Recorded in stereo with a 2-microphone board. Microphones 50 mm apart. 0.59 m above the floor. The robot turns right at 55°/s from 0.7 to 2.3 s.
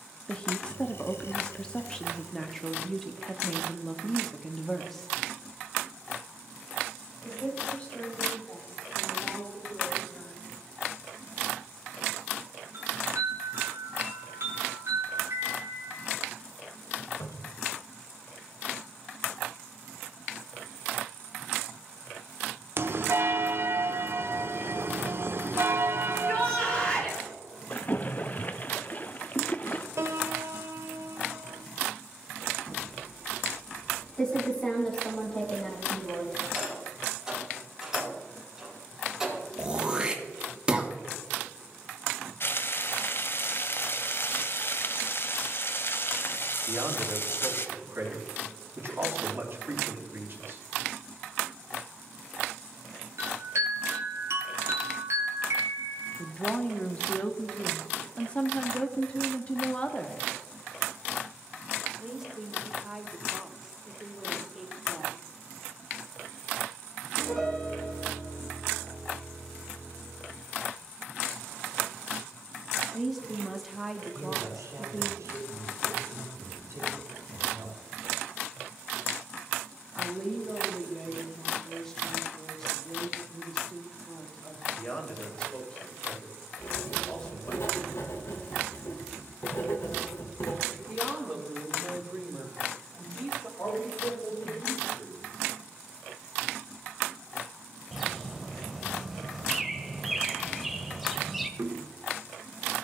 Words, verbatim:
The heats that have opened his perceptions of natural beauty have made him love music and verse. The hits are stirred with best and the walls of the world is mine. This is the sound of someone taking out a keyboard. Beyond it are the structural craters, which also much frequented regions. The drawing rooms we open to, and sometimes open to and to no other. These things we hide the box. At least we must hide the cause. Beyond it are the slopes of the treasure, also quite beyond them there is no dreamer, and these are already filled with the beach trees.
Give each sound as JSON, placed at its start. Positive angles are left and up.
{"t": 0.3, "sound": "a woman speaking", "side_deg": 20, "distance_m": 0.8}
{"t": 7.2, "sound": "a woman speaking", "side_deg": 35, "distance_m": 4.0}
{"t": 12.7, "sound": "a chime", "side_deg": -60, "distance_m": 3.5}
{"t": 17.2, "sound": "a cupboard door", "side_deg": 80, "distance_m": 1.1}
{"t": 22.8, "sound": "a bell", "side_deg": -50, "distance_m": 0.5}
{"t": 26.1, "sound": "a shout", "side_deg": 25, "distance_m": 5.0}
{"t": 27.7, "sound": "a splash", "side_deg": 35, "distance_m": 0.6}
{"t": 30.0, "sound": "a piano", "side_deg": -65, "distance_m": 0.8}
{"t": 32.7, "sound": "typing on a keyboard", "side_deg": 15, "distance_m": 2.5}
{"t": 36.5, "sound": "a rattle", "side_deg": -10, "distance_m": 3.0}
{"t": 39.6, "sound": "throat clearing", "side_deg": -20, "distance_m": 1.3}
{"t": 42.4, "sound": "frying", "side_deg": 50, "distance_m": 0.7}
{"t": 46.7, "sound": "a man speaking", "side_deg": -50, "distance_m": 3.5}
{"t": 53.2, "sound": "a chime", "side_deg": -70, "distance_m": 2.0}
{"t": 56.2, "sound": "a woman speaking", "side_deg": 30, "distance_m": 0.8}
{"t": 61.9, "sound": "a woman speaking", "side_deg": -10, "distance_m": 1.3}
{"t": 67.2, "sound": "a piano", "side_deg": 15, "distance_m": 4.0}
{"t": 72.8, "sound": "a woman speaking", "side_deg": 0, "distance_m": 1.2}
{"t": 74.1, "sound": "a man speaking", "side_deg": -70, "distance_m": 4.5}
{"t": 80.0, "sound": "a woman speaking", "side_deg": 10, "distance_m": 1.2}
{"t": 84.8, "sound": "a man speaking", "side_deg": 20, "distance_m": 2.5}
{"t": 86.6, "sound": "writing", "side_deg": 65, "distance_m": 2.0}
{"t": 90.8, "sound": "a woman speaking", "side_deg": -10, "distance_m": 2.5}
{"t": 93.6, "sound": "a man speaking", "side_deg": 70, "distance_m": 3.0}
{"t": 97.9, "sound": "a bird", "side_deg": 0, "distance_m": 0.9}
{"t": 101.6, "sound": "knocking", "side_deg": -60, "distance_m": 1.7}